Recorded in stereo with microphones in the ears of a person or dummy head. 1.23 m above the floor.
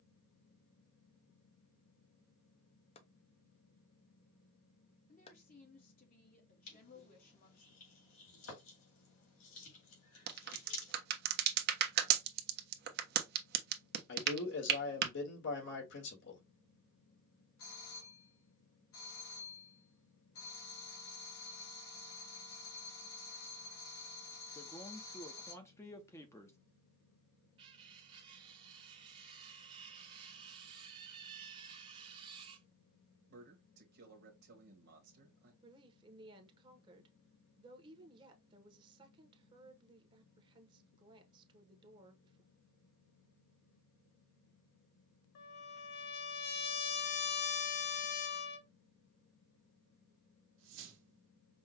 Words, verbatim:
And there seems to be a general wish amongst them. I do as I am bidden by my principal. They're going through a quantity of papers. Murder to kill a reptilian monster? I... Relief in the end conquered, though even yet there was a second hurriedly apprehensive glance toward the door before.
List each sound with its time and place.
3.0 s chopping: 30° left (ahead or behind), 0.6 m
5.1 s a woman speaking: 45° left (ahead or behind), 1.6 m
6.7 s crushing: 70° left (ahead or behind), 2.5 m
10.3 s a crack: 55° right (ahead or behind), 1.0 m
14.1 s a man speaking: 60° left (ahead or behind), 1.8 m
17.6 s a doorbell: 65° left (ahead or behind), 2.5 m
24.6 s a man speaking: 10° left (ahead or behind), 0.9 m
27.6 s cutlery clinking: 25° right (ahead or behind), 0.8 m
33.3 s a man speaking: 60° right (ahead or behind), 1.3 m
35.6 s a woman speaking: 25° right (ahead or behind), 1.0 m
45.4 s a trumpet: 50° left (ahead or behind), 0.7 m
50.6 s a whoosh: 70° right (ahead or behind), 1.3 m